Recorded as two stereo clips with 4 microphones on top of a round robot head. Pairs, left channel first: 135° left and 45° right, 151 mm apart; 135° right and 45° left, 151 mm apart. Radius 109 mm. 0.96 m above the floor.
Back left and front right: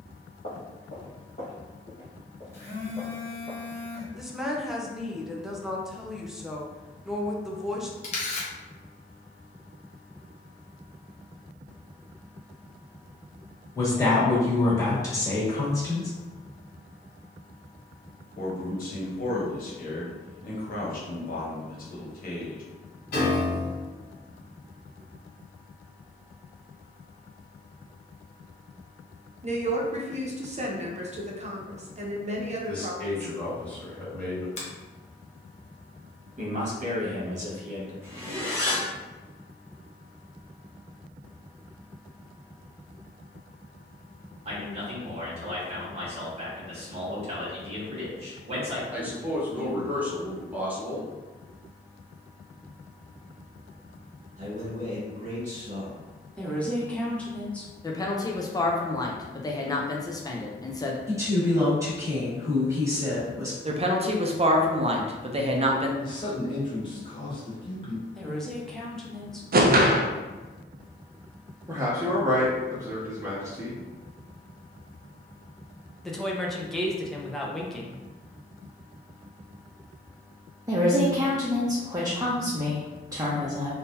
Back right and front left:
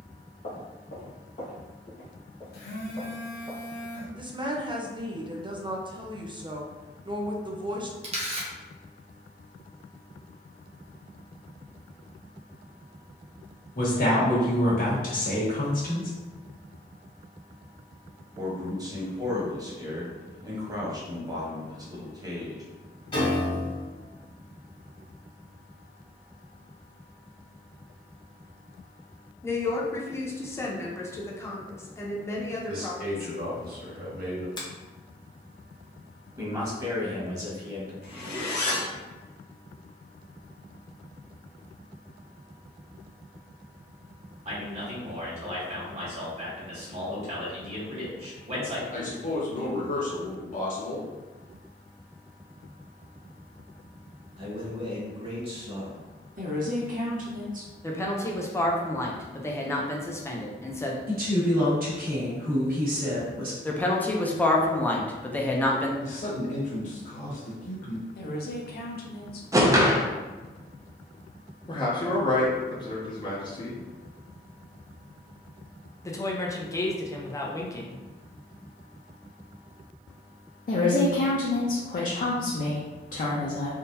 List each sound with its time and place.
0.4 s footsteps: 175° right, 1.8 m; by 3.5 s 80° left, 1.0 m
2.5 s a phone buzzing: 150° right, 1.0 m
4.2 s a woman speaking: 40° left, 0.7 m
8.0 s a camera shutter: 95° left, 1.0 m
13.8 s a woman speaking: 155° right, 1.7 m
18.4 s a man speaking: 110° left, 1.3 m
23.1 s a piano: 165° left, 1.9 m
29.4 s a woman speaking: 65° right, 0.9 m
32.7 s a man speaking: 55° left, 1.8 m
34.6 s a finger snap: 165° left, 1.2 m
36.4 s a man speaking: 20° right, 1.5 m
38.0 s a zipper: 115° right, 1.2 m
44.5 s a man speaking: straight ahead, 1.3 m
48.9 s a man speaking: 120° right, 1.2 m
54.4 s a man speaking: 5° right, 1.7 m
56.4 s a woman speaking: 55° left, 1.2 m
57.8 s a woman speaking: 170° left, 0.6 m
61.1 s a woman speaking: 25° left, 1.6 m
63.6 s a woman speaking: 60° right, 0.6 m
66.0 s a man speaking: 170° right, 0.9 m
68.2 s a woman speaking: 135° right, 0.8 m
69.5 s a whoosh: 25° right, 0.5 m
71.7 s a man speaking: 105° right, 0.8 m
76.0 s a woman speaking: 140° right, 0.6 m
80.7 s a woman speaking: 110° right, 0.7 m